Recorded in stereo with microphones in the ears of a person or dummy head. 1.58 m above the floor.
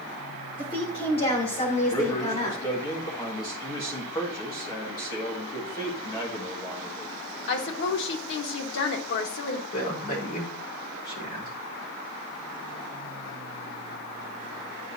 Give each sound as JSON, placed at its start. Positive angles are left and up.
{"t": 0.6, "sound": "a woman speaking", "side_deg": 20, "distance_m": 3.0}
{"t": 1.9, "sound": "a man speaking", "side_deg": 15, "distance_m": 1.8}
{"t": 7.5, "sound": "a woman speaking", "side_deg": 70, "distance_m": 1.4}
{"t": 9.7, "sound": "a man speaking", "side_deg": 40, "distance_m": 3.5}